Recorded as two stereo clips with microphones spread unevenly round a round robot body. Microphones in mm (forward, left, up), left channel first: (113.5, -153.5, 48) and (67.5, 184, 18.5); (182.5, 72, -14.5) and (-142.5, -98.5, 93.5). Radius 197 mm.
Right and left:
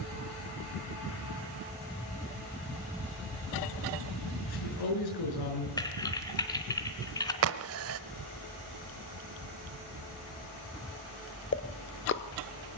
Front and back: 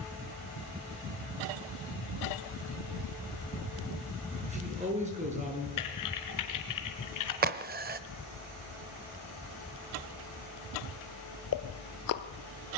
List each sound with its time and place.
4.5 s a man speaking: 75° right, 6.5 m
5.8 s typing on a keyboard: 5° right, 3 m
7.4 s a crack: 135° left, 0.9 m
11.5 s ticking: 25° right, 1.2 m